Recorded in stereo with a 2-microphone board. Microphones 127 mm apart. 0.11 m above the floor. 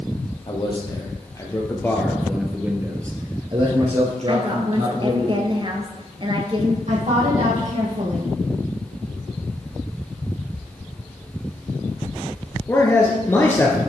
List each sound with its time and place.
0.5 s a man speaking: 40° left (ahead or behind), 2.5 m; by 5.3 s 65° right (ahead or behind), 2.5 m
4.3 s a woman speaking: 40° right (ahead or behind), 1.4 m
6.9 s a woman speaking: 60° right (ahead or behind), 3 m
12.7 s a man speaking: 15° left (ahead or behind), 1.4 m